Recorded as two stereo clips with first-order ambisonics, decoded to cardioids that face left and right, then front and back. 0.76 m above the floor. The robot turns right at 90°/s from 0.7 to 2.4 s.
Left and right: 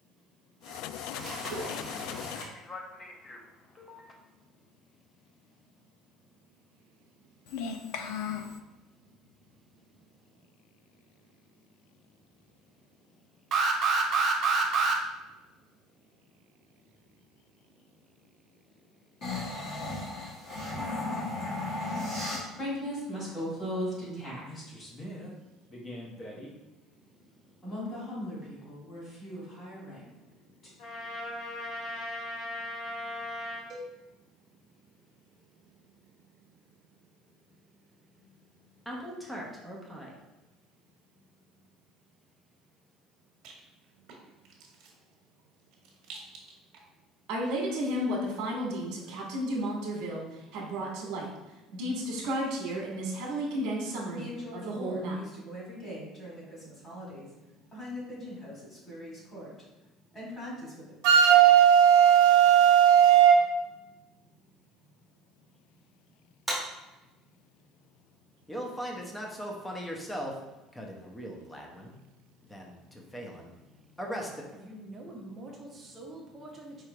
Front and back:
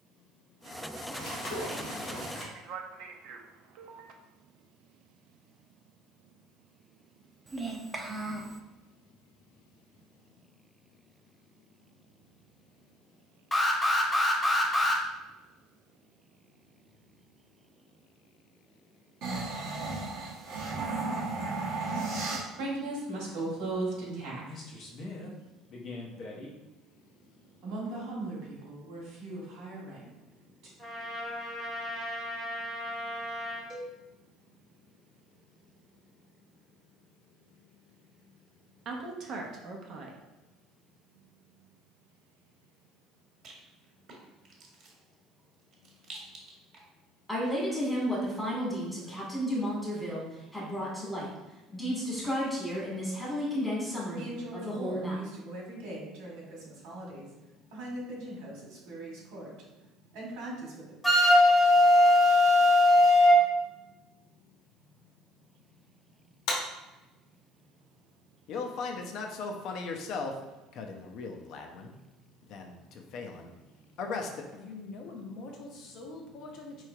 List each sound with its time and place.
1.1 s a bird: 45° right, 1.5 m; by 2.5 s 70° left, 1.5 m
2.5 s a man speaking: 160° left, 0.6 m
7.5 s a child speaking: 100° left, 0.5 m
13.5 s an alarm: 75° right, 0.6 m
19.2 s snoring: 140° left, 1.5 m
22.6 s a woman speaking: 155° left, 1.9 m
24.4 s a man speaking: 35° left, 0.9 m
27.6 s a woman speaking: 160° left, 2 m
30.8 s a trumpet: 90° left, 1.9 m
33.7 s a cowbell: 140° right, 1.1 m
38.9 s a woman speaking: 175° left, 0.8 m
43.4 s a rattle: 130° right, 1.0 m
47.3 s a woman speaking: 90° right, 1.3 m
54.2 s a woman speaking: 160° left, 2.0 m
61.0 s a flute: 80° right, 0.7 m
66.5 s a clap: 5° right, 1.0 m
68.5 s a man speaking: 10° left, 0.6 m
74.5 s a woman speaking: 25° right, 0.7 m